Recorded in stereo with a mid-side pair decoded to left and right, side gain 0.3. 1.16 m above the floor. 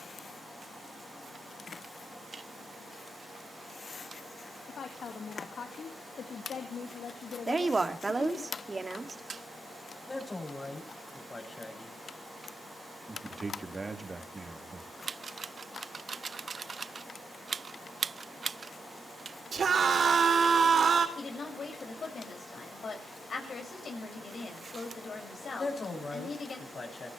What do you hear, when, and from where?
4.7 s a woman speaking: 70° left, 1.8 m
7.5 s a woman speaking: 35° right, 2.5 m
10.1 s a man speaking: 30° left, 7 m
13.1 s a man speaking: 40° right, 2.5 m
19.5 s a scream: 65° right, 3.5 m
21.2 s a woman speaking: 60° left, 5.5 m
25.6 s a man speaking: 50° left, 7 m